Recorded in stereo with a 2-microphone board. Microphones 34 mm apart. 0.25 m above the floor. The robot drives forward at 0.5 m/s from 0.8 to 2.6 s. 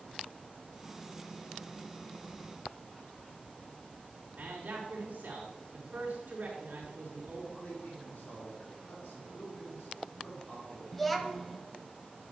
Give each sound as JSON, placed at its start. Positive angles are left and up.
{"t": 4.4, "sound": "a man speaking", "side_deg": -60, "distance_m": 3.5}
{"t": 7.6, "sound": "a man speaking", "side_deg": 70, "distance_m": 4.0}
{"t": 10.9, "sound": "a child speaking", "side_deg": 5, "distance_m": 1.0}